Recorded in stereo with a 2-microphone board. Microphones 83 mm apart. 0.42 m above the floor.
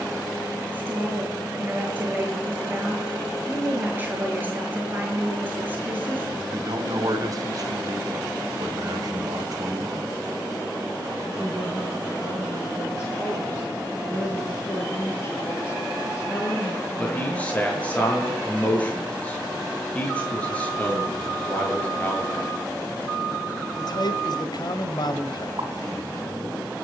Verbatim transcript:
Señor, pero that's the way you found. You may not trouble yourself to find needless excuses. I don't know where distance will be, but there's not twenty miles. But each sat silent and motionless. Each was a stone while without life. Tape is the common Bible.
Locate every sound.
0.7 s a woman speaking: 20° right (ahead or behind), 7 m
6.5 s a man speaking: 50° right (ahead or behind), 3 m
11.3 s a woman speaking: 15° left (ahead or behind), 7.5 m
17.0 s a man speaking: 15° left (ahead or behind), 7.5 m
23.8 s a man speaking: 60° left (ahead or behind), 2.5 m
25.6 s a pop: 65° right (ahead or behind), 4 m